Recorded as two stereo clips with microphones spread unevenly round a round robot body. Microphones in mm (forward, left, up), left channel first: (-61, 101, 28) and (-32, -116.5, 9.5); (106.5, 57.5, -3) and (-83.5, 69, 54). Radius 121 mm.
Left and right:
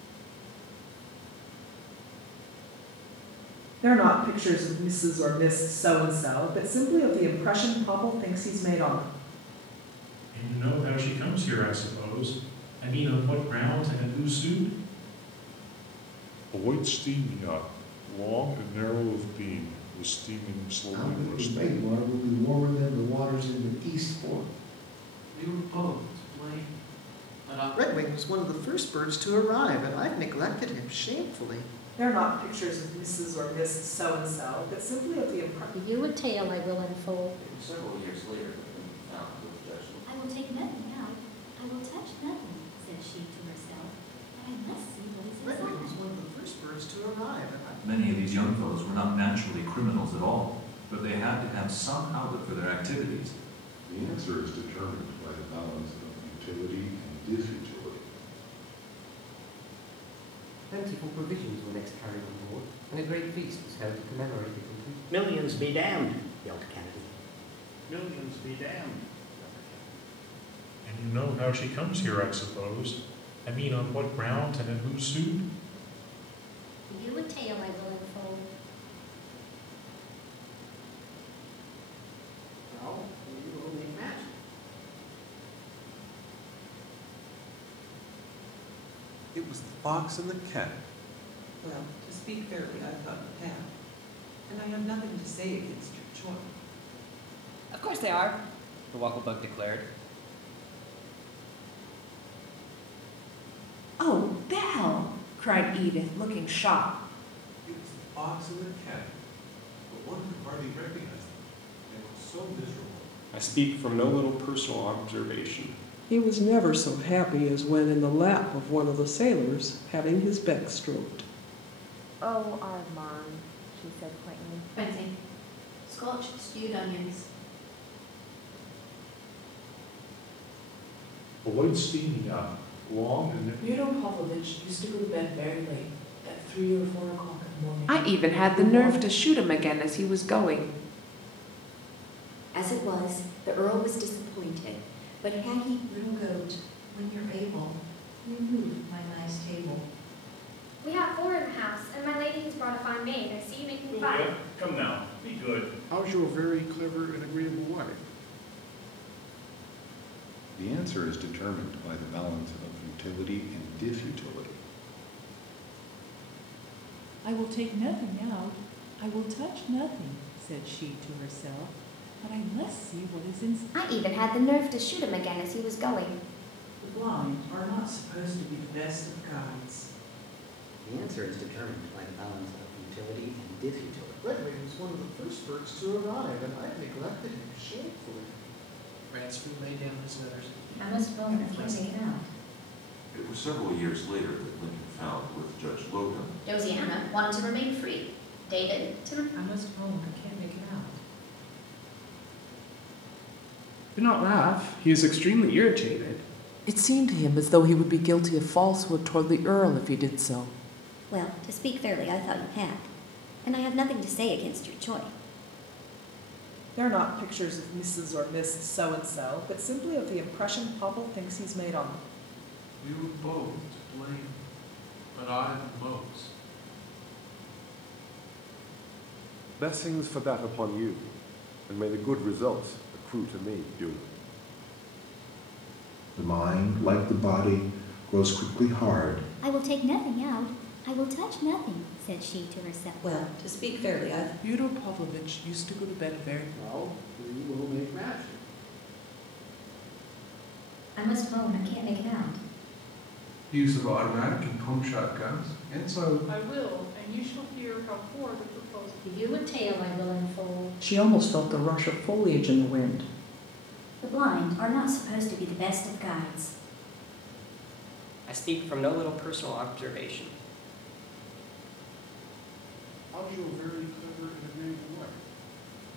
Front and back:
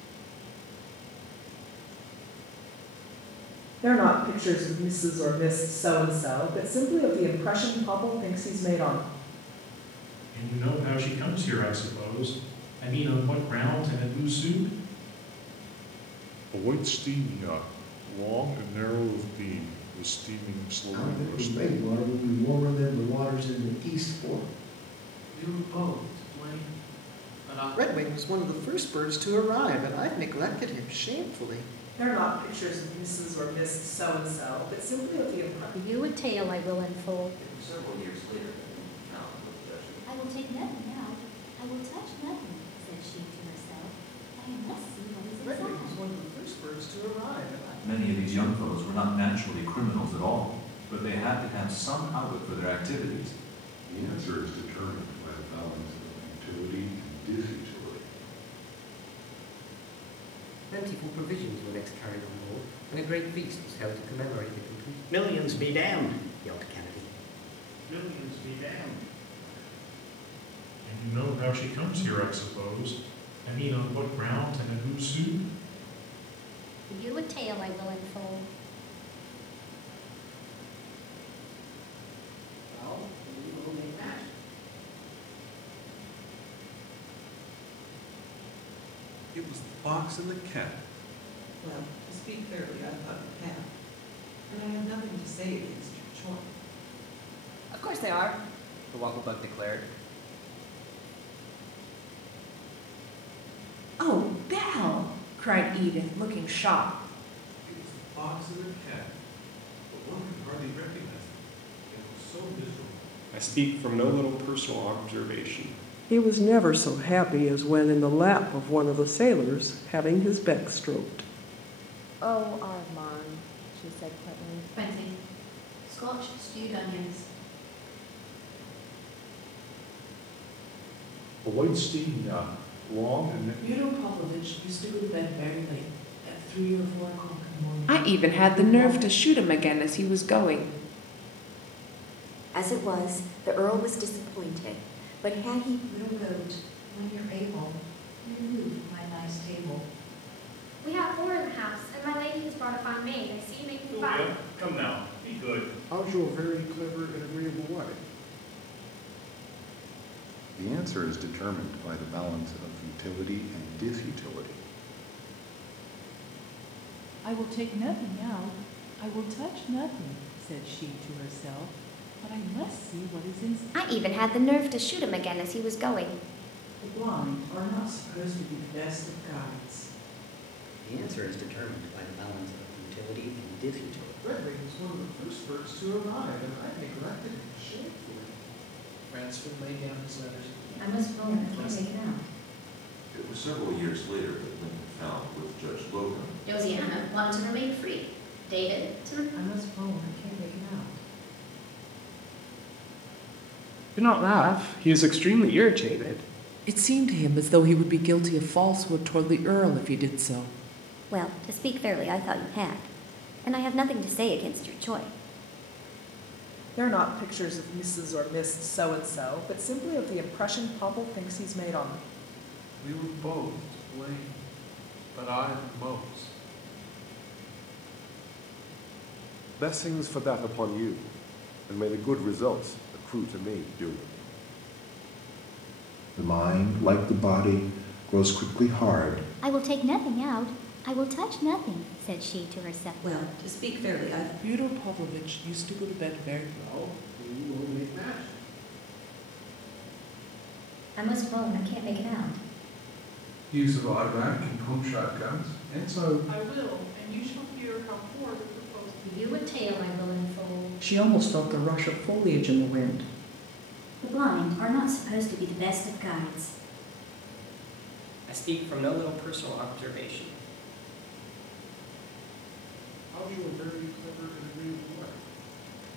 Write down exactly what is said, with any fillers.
They're not pictures of Missus or Miss So-and-so, but simply of the impression Pobble thinks he's made on them. And you know how she comes here, I suppose. I mean, on what grounds and a new suit? A white steam yacht, long and narrow of beam, was steaming slowly westward. The rainwater will be warmer than the waters in the East Fork. You were both, Wayne. But I... Redwing was one of the first birds to arrive, and I've neglected him shamefully. They're not pictures of Missus or Miss So-and-so, but simply of the impression. You a tale I will unfold. Several years later, found I will take nothing out. I will touch nothing, said she to herself. But I must see what is inside. Redwing was one of the first birds to arrive. Many of these young fellows were not naturally criminals at all, but they had to have some outlet for their activities. The answer is determined by the balance of utility and disutility. Plentiful provisions were next carried on board, and a great feast was held to commemorate the completion. Millions be damned, yelled Kennedy. Millions be damned. And you know how she comes here, I suppose. I mean, on what grounds and in whose suit? For you a tale I will unfold. Well, you will make that. It was the fox and the cat. Well, to speak fairly, I thought of Pam. And I have nothing to say against your choice. Of course they are, the Wacklebug declared. Oh, Belle, cried Edith, looking shocked. It was the fox and the cat, but one could hardly recognize them. They were so miserable. I speak from no little personal observation. He was never so happy as when in the lap of one of the sailors, having his back stroked. Oh, Armand, she said quietly. Twenty. Scotch stewed onions. A white steam yacht, long and... You know, Pavlovich used to go to bed very late, at three or four o'clock in the morning. I even had the nerve to shoot him again as he was going. As it was, the Earl was disappointed. But had he... Little goat, when you're able, remove my nice table. We have four in the house, and my lady has brought a fine maid. I see you making fun. Oh, come now, be good. How's your very clever and agreeable wife? The answer is determined by the balance of utility and disutility. I will take nothing out. I will touch nothing, said she to herself. But I must see what is inside. I even had the nerve to shoot him again as he was going. The blind are not supposed to be the best of guides. The answer is determined by the balance of utility and disutility. Redwing was one of the first birds to arrive, and I neglected him shamefully. Ransford laid down his letters. I must phone and take it out. It was several years later that Lincoln found with Judge Logan. Josiana wanted to remain free. David to... I must phone. I can't make it out. Do not laugh. He is extremely irritated. It seemed to him as though he would be guilty of falsehood toward the Earl if he did so. Well, to speak fairly, I thought you had. And I have nothing to say against your choice. They're not pictures of Missus or Miss So-and-so, but simply of the impression Pobble thinks he's made on them. We were both to blame, but I the most. Blessings for that upon you, and may the good results accrue to me, do. The mind, like the body, grows quickly hard. I will take nothing out. I will touch nothing, said she to herself. Well, to speak fairly, I... Fyodor Pavlovich used to go to bed very well. We will make match. I must phone. I can't make it out. Use of automatic and home shotguns, and so... I will, and you shall hear how poor the proposal... Give you a tale I will unfold. She almost felt the rush of foliage in the wind. The blind are not supposed to be the best of guides. I speak from no little personal observation. How's your very clever and agreeable wife?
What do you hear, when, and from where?
3.8 s a woman speaking: 95° right, 1.1 m
10.3 s a man speaking: 50° right, 4 m
16.5 s a man speaking: 140° left, 0.9 m
20.9 s a man speaking: 35° right, 2.5 m
25.3 s a woman speaking: 60° right, 4 m
27.8 s a man speaking: 130° left, 1.2 m
32.0 s a woman speaking: 160° right, 4.5 m
35.7 s a woman speaking: 80° right, 0.9 m
37.4 s a man speaking: 145° right, 2.5 m
40.1 s a woman speaking: 65° right, 2 m
45.4 s a man speaking: 95° right, 2.5 m
47.8 s a man speaking: 75° right, 3 m
53.9 s a man speaking: 150° right, 4.5 m
60.7 s a man speaking: 10° right, 1.5 m
65.1 s a man speaking: 15° right, 1.3 m
67.9 s a man speaking: 175° left, 1.6 m
70.8 s a man speaking: 175° right, 2 m
76.9 s a woman speaking: 75° left, 1.8 m
82.7 s a man speaking: 160° right, 4.5 m
89.3 s a man speaking: 145° right, 0.9 m
91.6 s a woman speaking: 120° right, 2.5 m
97.7 s a man speaking: 100° right, 0.9 m
104.0 s a woman speaking: 145° left, 1.4 m
107.7 s a man speaking: 155° right, 4.5 m
113.3 s a man speaking: 145° left, 1.0 m
116.1 s a woman speaking: 45° left, 0.6 m
122.2 s a woman speaking: 10° right, 0.7 m
124.8 s a woman speaking: 155° left, 3.5 m
131.4 s a man speaking: 145° left, 1.7 m
133.6 s a woman speaking: 165° right, 3 m
137.9 s a woman speaking: 5° left, 0.8 m
142.5 s a woman speaking: 45° left, 1.3 m
145.9 s a woman speaking: 80° right, 5 m
150.8 s a woman speaking: 150° left, 3.5 m
153.9 s a man speaking: 155° left, 3 m
155.9 s a man speaking: 100° right, 1.1 m
160.6 s a man speaking: 85° left, 0.9 m
167.2 s a woman speaking: 80° right, 0.7 m
173.7 s a woman speaking: 40° left, 1.0 m
176.8 s a woman speaking: 100° right, 3.5 m
180.8 s a man speaking: 10° right, 1.4 m
184.2 s a man speaking: 155° right, 1.5 m
189.1 s a man speaking: 90° right, 2.5 m
190.8 s a woman speaking: 125° right, 3.5 m
193.1 s a man speaking: straight behind, 4 m
196.5 s a woman speaking: 165° left, 4.5 m
199.3 s a woman speaking: 105° right, 2 m
204.0 s a woman speaking: 70° left, 0.7 m
206.7 s a woman speaking: 165° left, 0.6 m
211.1 s a woman speaking: 70° left, 0.7 m
216.8 s a woman speaking: 35° right, 0.9 m
222.8 s a woman speaking: 95° left, 2 m
229.6 s a man speaking: 20° right, 0.6 m
236.2 s a man speaking: 35° left, 0.9 m
239.4 s a woman speaking: 55° left, 0.7 m
243.0 s a woman speaking: 160° left, 1.9 m
244.4 s a woman speaking: 125° left, 0.9 m
246.6 s a man speaking: 155° right, 1.3 m
251.0 s a woman speaking: 125° left, 3 m
253.5 s a man speaking: 175° right, 4.5 m
256.3 s a woman speaking: 170° left, 3 m
259.0 s a woman speaking: 160° left, 3.5 m
260.8 s a woman speaking: 165° left, 0.9 m
264.0 s a woman speaking: 170° left, 4.5 m
268.3 s a man speaking: 170° right, 1.6 m
273.1 s a man speaking: 150° right, 3 m